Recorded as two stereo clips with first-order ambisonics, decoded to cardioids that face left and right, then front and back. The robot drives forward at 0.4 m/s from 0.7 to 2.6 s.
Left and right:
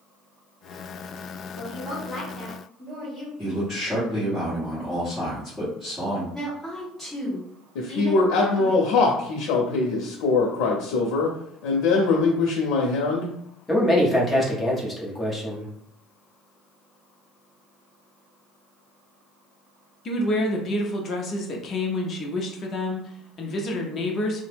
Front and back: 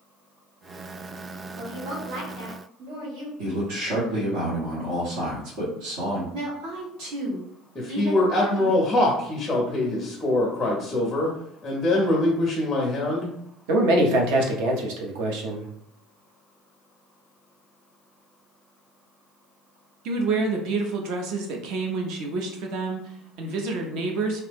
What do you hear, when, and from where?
1.6 s a woman speaking: 165° right, 1.3 m; by 3.3 s 170° right, 1.7 m
3.4 s a man speaking: 175° left, 1.2 m
6.3 s a woman speaking: 175° left, 1.5 m
7.8 s a man speaking: 80° left, 0.5 m
13.7 s a man speaking: 170° left, 0.7 m
20.1 s a woman speaking: 150° left, 0.6 m